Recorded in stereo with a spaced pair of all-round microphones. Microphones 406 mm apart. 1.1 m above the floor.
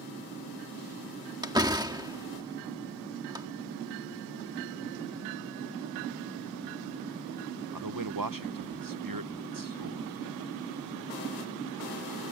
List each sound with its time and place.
1.4 s a door slam: 10° right (ahead or behind)
7.7 s a man speaking: 55° right (ahead or behind)